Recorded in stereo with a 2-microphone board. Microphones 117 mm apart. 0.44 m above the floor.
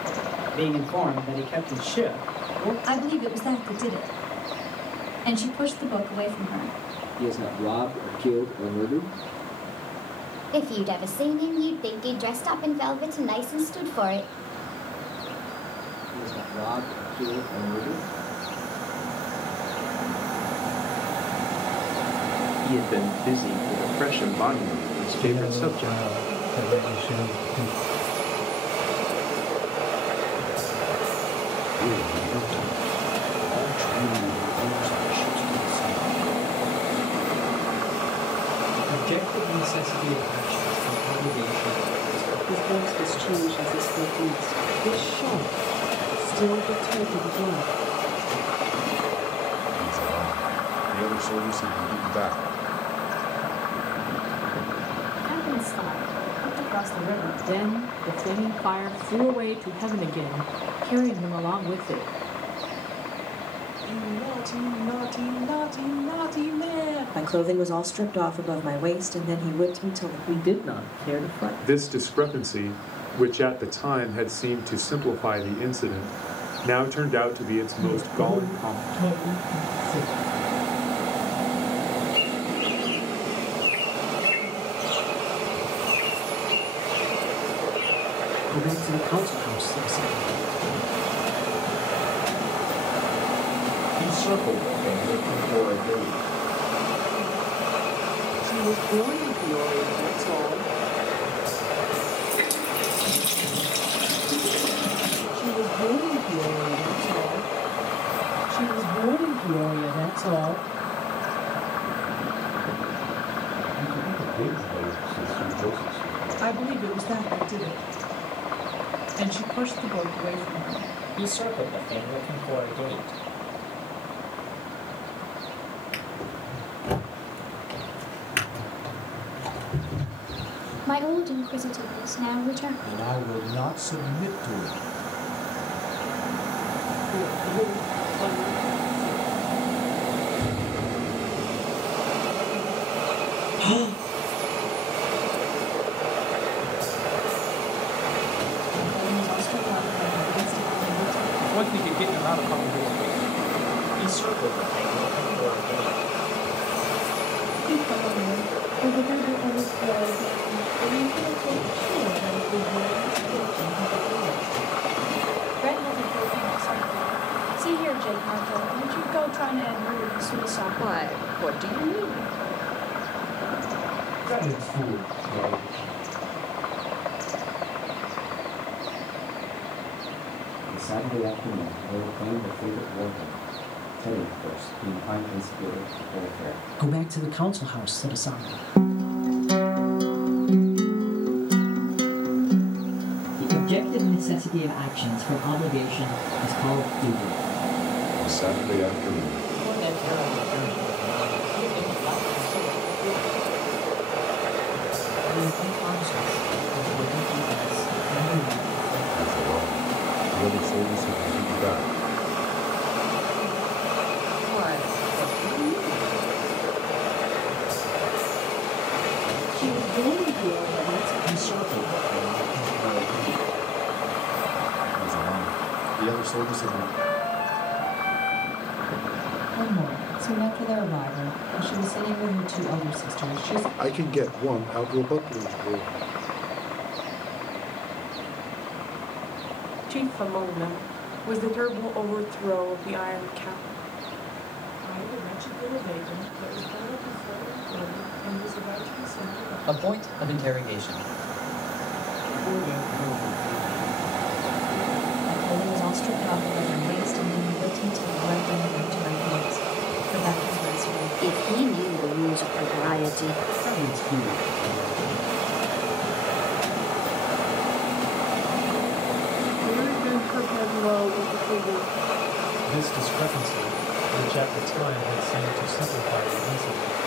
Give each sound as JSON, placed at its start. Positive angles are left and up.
{"t": 0.5, "sound": "a man speaking", "side_deg": 5, "distance_m": 3.0}
{"t": 2.9, "sound": "a woman speaking", "side_deg": 40, "distance_m": 3.0}
{"t": 7.2, "sound": "a man speaking", "side_deg": 45, "distance_m": 6.5}
{"t": 10.5, "sound": "a woman speaking", "side_deg": -30, "distance_m": 1.9}
{"t": 16.1, "sound": "a man speaking", "side_deg": -25, "distance_m": 1.5}
{"t": 22.6, "sound": "a man speaking", "side_deg": 10, "distance_m": 1.0}
{"t": 25.2, "sound": "a man speaking", "side_deg": 30, "distance_m": 6.0}
{"t": 26.7, "sound": "a cowbell", "side_deg": 30, "distance_m": 3.0}
{"t": 31.8, "sound": "a man speaking", "side_deg": -10, "distance_m": 1.0}
{"t": 38.8, "sound": "a man speaking", "side_deg": 35, "distance_m": 5.0}
{"t": 42.5, "sound": "a woman speaking", "side_deg": 50, "distance_m": 7.0}
{"t": 44.8, "sound": "a woman speaking", "side_deg": 45, "distance_m": 1.1}
{"t": 49.8, "sound": "a man speaking", "side_deg": 0, "distance_m": 1.0}
{"t": 55.1, "sound": "a woman speaking", "side_deg": 25, "distance_m": 3.5}
{"t": 57.5, "sound": "a woman speaking", "side_deg": -20, "distance_m": 1.1}
{"t": 63.9, "sound": "a woman speaking", "side_deg": 30, "distance_m": 2.5}
{"t": 67.2, "sound": "a woman speaking", "side_deg": -25, "distance_m": 1.5}
{"t": 70.3, "sound": "a man speaking", "side_deg": 15, "distance_m": 1.4}
{"t": 71.6, "sound": "a man speaking", "side_deg": -25, "distance_m": 1.0}
{"t": 77.8, "sound": "a man speaking", "side_deg": 50, "distance_m": 4.5}
{"t": 82.1, "sound": "a bird", "side_deg": -35, "distance_m": 1.1}
{"t": 88.5, "sound": "a man speaking", "side_deg": -15, "distance_m": 1.4}
{"t": 94.0, "sound": "a man speaking", "side_deg": 20, "distance_m": 1.9}
{"t": 98.4, "sound": "a woman speaking", "side_deg": -30, "distance_m": 0.9}
{"t": 101.9, "sound": "a running tap", "side_deg": 40, "distance_m": 3.5}
{"t": 105.3, "sound": "a woman speaking", "side_deg": 50, "distance_m": 5.0}
{"t": 108.5, "sound": "a woman speaking", "side_deg": 30, "distance_m": 6.5}
{"t": 113.8, "sound": "a man speaking", "side_deg": 40, "distance_m": 3.0}
{"t": 116.4, "sound": "a woman speaking", "side_deg": -15, "distance_m": 3.0}
{"t": 121.2, "sound": "a man speaking", "side_deg": 50, "distance_m": 3.0}
{"t": 125.9, "sound": "a drawer", "side_deg": 20, "distance_m": 4.0}
{"t": 130.9, "sound": "a woman speaking", "side_deg": -35, "distance_m": 1.3}
{"t": 132.8, "sound": "a man speaking", "side_deg": 45, "distance_m": 1.8}
{"t": 137.1, "sound": "a man speaking", "side_deg": 35, "distance_m": 5.0}
{"t": 140.4, "sound": "an explosion", "side_deg": -25, "distance_m": 0.8}
{"t": 143.6, "sound": "a gasp", "side_deg": 60, "distance_m": 2.0}
{"t": 148.8, "sound": "a woman speaking", "side_deg": -40, "distance_m": 2.5}
{"t": 151.4, "sound": "a man speaking", "side_deg": 10, "distance_m": 1.0}
{"t": 154.0, "sound": "a man speaking", "side_deg": 5, "distance_m": 3.5}
{"t": 157.7, "sound": "a woman speaking", "side_deg": 15, "distance_m": 2.5}
{"t": 160.8, "sound": "a woman speaking", "side_deg": 50, "distance_m": 3.0}
{"t": 165.6, "sound": "a woman speaking", "side_deg": 0, "distance_m": 1.9}
{"t": 170.8, "sound": "a woman speaking", "side_deg": 0, "distance_m": 0.9}
{"t": 174.3, "sound": "a man speaking", "side_deg": 35, "distance_m": 2.5}
{"t": 180.7, "sound": "a man speaking", "side_deg": 20, "distance_m": 2.5}
{"t": 186.8, "sound": "a man speaking", "side_deg": 40, "distance_m": 2.0}
{"t": 188.8, "sound": "a guitar", "side_deg": -45, "distance_m": 0.6}
{"t": 193.4, "sound": "a man speaking", "side_deg": 45, "distance_m": 4.5}
{"t": 198.2, "sound": "a man speaking", "side_deg": -10, "distance_m": 2.0}
{"t": 199.5, "sound": "a man speaking", "side_deg": -50, "distance_m": 2.5}
{"t": 205.3, "sound": "a man speaking", "side_deg": -15, "distance_m": 2.5}
{"t": 209.1, "sound": "a man speaking", "side_deg": -25, "distance_m": 1.4}
{"t": 214.5, "sound": "a woman speaking", "side_deg": -25, "distance_m": 2.5}
{"t": 219.5, "sound": "a woman speaking", "side_deg": 50, "distance_m": 5.5}
{"t": 221.2, "sound": "a man speaking", "side_deg": 40, "distance_m": 6.0}
{"t": 225.0, "sound": "a man speaking", "side_deg": 40, "distance_m": 1.8}
{"t": 226.9, "sound": "a flute", "side_deg": 40, "distance_m": 3.5}
{"t": 229.6, "sound": "a woman speaking", "side_deg": 40, "distance_m": 3.0}
{"t": 233.8, "sound": "a man speaking", "side_deg": 0, "distance_m": 0.8}
{"t": 239.9, "sound": "a woman speaking", "side_deg": 5, "distance_m": 1.5}
{"t": 244.8, "sound": "a woman speaking", "side_deg": 25, "distance_m": 6.0}
{"t": 249.7, "sound": "a man speaking", "side_deg": -30, "distance_m": 2.0}
{"t": 252.3, "sound": "a man speaking", "side_deg": 10, "distance_m": 3.5}
{"t": 255.3, "sound": "a woman speaking", "side_deg": -5, "distance_m": 3.5}
{"t": 261.2, "sound": "a woman speaking", "side_deg": 10, "distance_m": 0.8}
{"t": 263.6, "sound": "a man speaking", "side_deg": 35, "distance_m": 3.5}
{"t": 269.6, "sound": "a woman speaking", "side_deg": -10, "distance_m": 0.9}
{"t": 272.7, "sound": "a man speaking", "side_deg": 45, "distance_m": 1.5}